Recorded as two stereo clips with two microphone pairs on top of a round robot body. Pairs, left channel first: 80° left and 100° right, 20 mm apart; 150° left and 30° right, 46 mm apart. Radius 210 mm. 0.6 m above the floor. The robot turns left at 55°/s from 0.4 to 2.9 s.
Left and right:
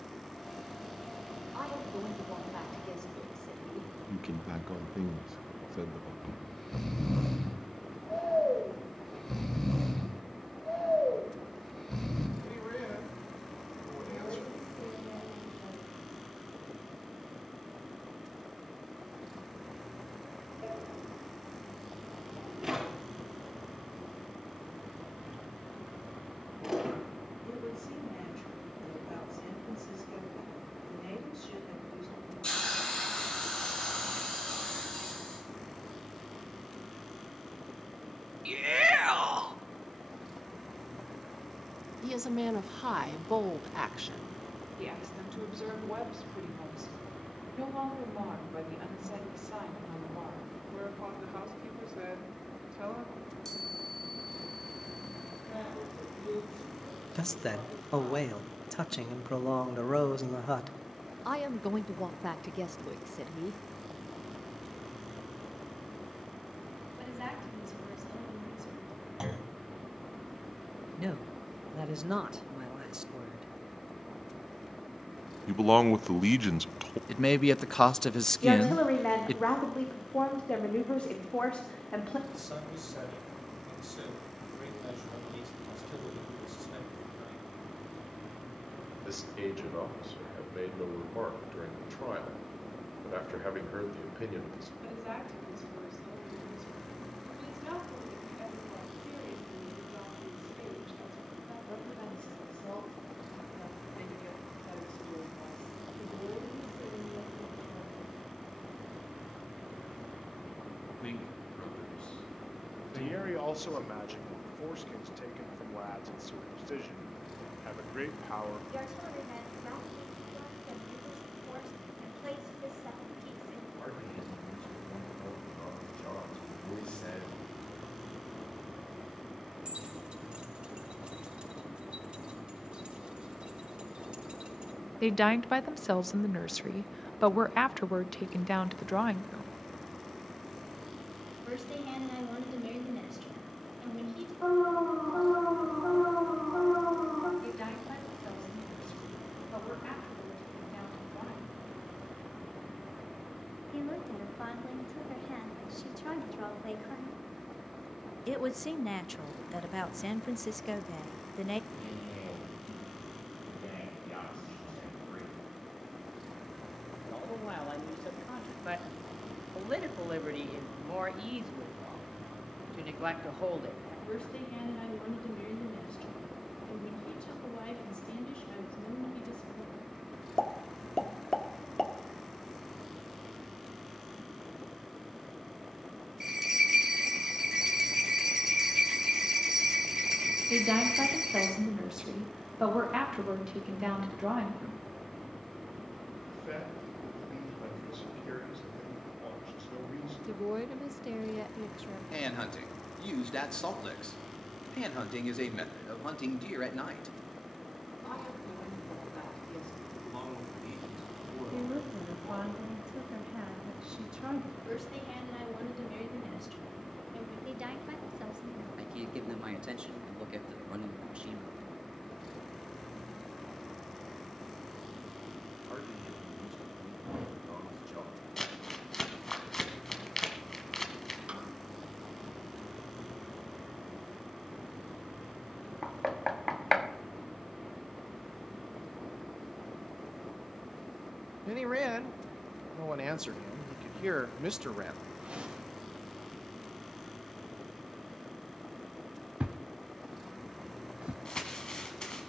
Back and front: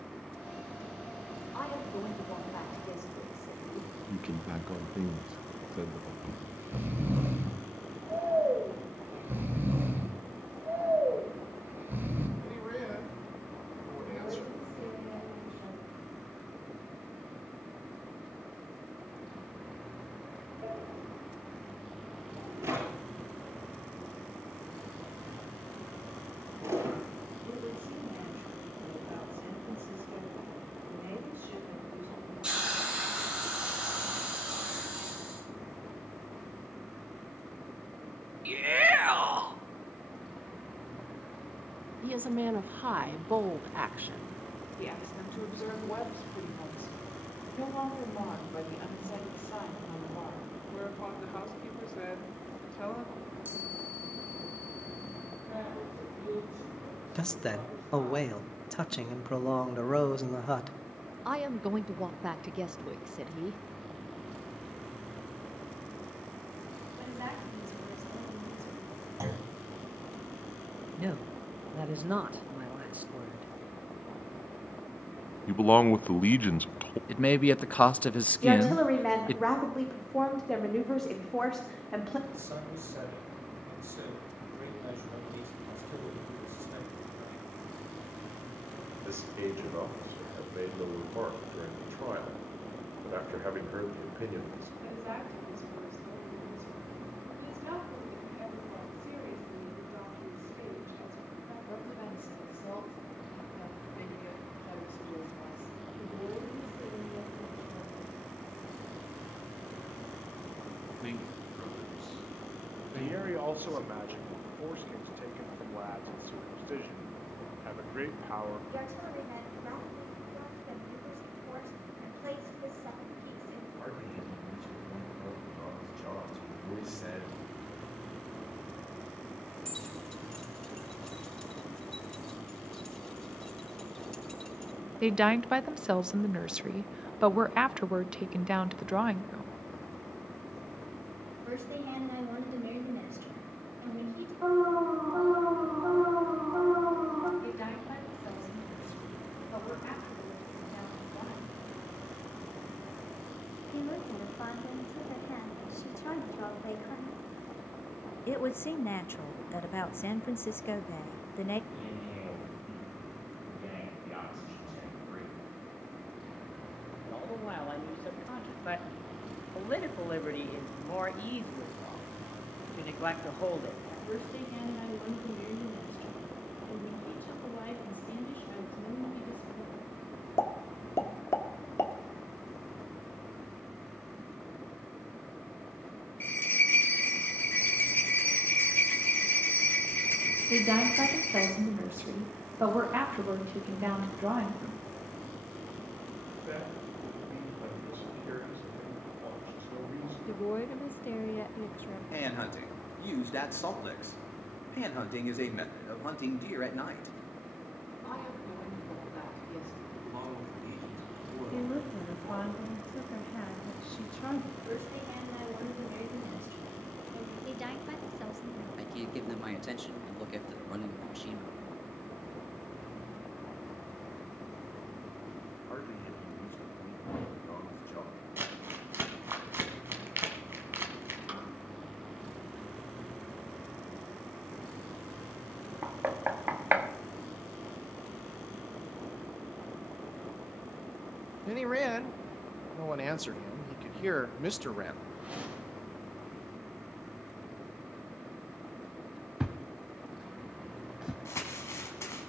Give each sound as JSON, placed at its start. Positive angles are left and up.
{"t": 1.5, "sound": "a woman speaking", "azimuth_deg": -150, "distance_m": 3.5}
{"t": 4.1, "sound": "a man speaking", "azimuth_deg": -55, "distance_m": 1.1}
{"t": 6.2, "sound": "snoring", "azimuth_deg": 5, "distance_m": 3.0}
{"t": 12.4, "sound": "a man speaking", "azimuth_deg": 55, "distance_m": 7.5}
{"t": 14.0, "sound": "a woman speaking", "azimuth_deg": 30, "distance_m": 6.0}
{"t": 20.6, "sound": "a drawer", "azimuth_deg": -25, "distance_m": 8.5}
{"t": 27.4, "sound": "a woman speaking", "azimuth_deg": 10, "distance_m": 8.5}
{"t": 32.4, "sound": "a hiss", "azimuth_deg": 35, "distance_m": 10.0}
{"t": 38.5, "sound": "a shout", "azimuth_deg": -65, "distance_m": 0.9}
{"t": 42.0, "sound": "a woman speaking", "azimuth_deg": -30, "distance_m": 0.8}
{"t": 44.8, "sound": "a woman speaking", "azimuth_deg": -165, "distance_m": 3.0}
{"t": 50.7, "sound": "a woman speaking", "azimuth_deg": -140, "distance_m": 1.7}
{"t": 53.1, "sound": "a chime", "azimuth_deg": 15, "distance_m": 7.5}
{"t": 55.5, "sound": "a woman speaking", "azimuth_deg": 15, "distance_m": 8.5}
{"t": 57.1, "sound": "a man speaking", "azimuth_deg": 75, "distance_m": 1.1}
{"t": 61.2, "sound": "a woman speaking", "azimuth_deg": 5, "distance_m": 0.6}
{"t": 67.0, "sound": "a woman speaking", "azimuth_deg": -30, "distance_m": 5.5}
{"t": 69.2, "sound": "a clunk", "azimuth_deg": -45, "distance_m": 0.7}
{"t": 71.0, "sound": "a man speaking", "azimuth_deg": -55, "distance_m": 0.7}
{"t": 75.5, "sound": "a man speaking", "azimuth_deg": 180, "distance_m": 0.6}
{"t": 77.1, "sound": "a man speaking", "azimuth_deg": 105, "distance_m": 0.5}
{"t": 78.4, "sound": "a woman speaking", "azimuth_deg": 65, "distance_m": 1.8}
{"t": 82.3, "sound": "a man speaking", "azimuth_deg": -15, "distance_m": 5.5}
{"t": 89.0, "sound": "a man speaking", "azimuth_deg": -15, "distance_m": 3.0}
{"t": 94.8, "sound": "a woman speaking", "azimuth_deg": -25, "distance_m": 9.5}
{"t": 101.7, "sound": "a woman speaking", "azimuth_deg": 95, "distance_m": 8.0}
{"t": 106.0, "sound": "a woman speaking", "azimuth_deg": 35, "distance_m": 9.5}
{"t": 111.0, "sound": "a man speaking", "azimuth_deg": 60, "distance_m": 2.5}
{"t": 112.8, "sound": "a man speaking", "azimuth_deg": -10, "distance_m": 1.4}
{"t": 118.7, "sound": "a woman speaking", "azimuth_deg": -35, "distance_m": 5.5}
{"t": 123.8, "sound": "a man speaking", "azimuth_deg": 50, "distance_m": 5.0}
{"t": 129.7, "sound": "keys jangling", "azimuth_deg": -135, "distance_m": 5.5}
{"t": 135.0, "sound": "a woman speaking", "azimuth_deg": 5, "distance_m": 0.6}
{"t": 141.4, "sound": "a woman speaking", "azimuth_deg": -20, "distance_m": 5.0}
{"t": 144.4, "sound": "an alarm", "azimuth_deg": 5, "distance_m": 6.5}
{"t": 147.4, "sound": "a woman speaking", "azimuth_deg": 120, "distance_m": 6.5}
{"t": 153.7, "sound": "a woman speaking", "azimuth_deg": 155, "distance_m": 2.5}
{"t": 158.3, "sound": "a woman speaking", "azimuth_deg": 155, "distance_m": 0.8}
{"t": 161.7, "sound": "a man speaking", "azimuth_deg": 45, "distance_m": 5.5}
{"t": 167.1, "sound": "a man speaking", "azimuth_deg": 95, "distance_m": 1.8}
{"t": 168.7, "sound": "a man speaking", "azimuth_deg": -165, "distance_m": 1.7}
{"t": 174.1, "sound": "a woman speaking", "azimuth_deg": 100, "distance_m": 3.0}
{"t": 180.4, "sound": "a pop", "azimuth_deg": 135, "distance_m": 1.4}
{"t": 186.2, "sound": "a bell", "azimuth_deg": -165, "distance_m": 3.0}
{"t": 190.5, "sound": "a woman speaking", "azimuth_deg": -40, "distance_m": 2.5}
{"t": 196.3, "sound": "a man speaking", "azimuth_deg": 10, "distance_m": 9.5}
{"t": 200.3, "sound": "a woman speaking", "azimuth_deg": 180, "distance_m": 0.7}
{"t": 202.1, "sound": "a man speaking", "azimuth_deg": 120, "distance_m": 1.7}
{"t": 208.0, "sound": "a woman speaking", "azimuth_deg": 95, "distance_m": 9.0}
{"t": 209.9, "sound": "a man speaking", "azimuth_deg": -25, "distance_m": 9.0}
{"t": 211.5, "sound": "a woman speaking", "azimuth_deg": -145, "distance_m": 1.9}
{"t": 214.7, "sound": "a woman speaking", "azimuth_deg": -10, "distance_m": 5.0}
{"t": 217.4, "sound": "a woman speaking", "azimuth_deg": -105, "distance_m": 1.9}
{"t": 218.8, "sound": "a man speaking", "azimuth_deg": -110, "distance_m": 1.9}
{"t": 225.7, "sound": "a man speaking", "azimuth_deg": 180, "distance_m": 2.5}
{"t": 227.0, "sound": "a thud", "azimuth_deg": -160, "distance_m": 4.0}
{"t": 228.4, "sound": "crumpling", "azimuth_deg": 5, "distance_m": 1.7}
{"t": 231.3, "sound": "a snare drum", "azimuth_deg": -85, "distance_m": 2.5}
{"t": 235.8, "sound": "knocking", "azimuth_deg": 5, "distance_m": 1.5}
{"t": 241.5, "sound": "a man speaking", "azimuth_deg": -95, "distance_m": 0.7}
{"t": 245.1, "sound": "a whoosh", "azimuth_deg": -90, "distance_m": 3.5}
{"t": 249.4, "sound": "a thud", "azimuth_deg": -110, "distance_m": 0.6}
{"t": 251.2, "sound": "crumpling", "azimuth_deg": 130, "distance_m": 1.3}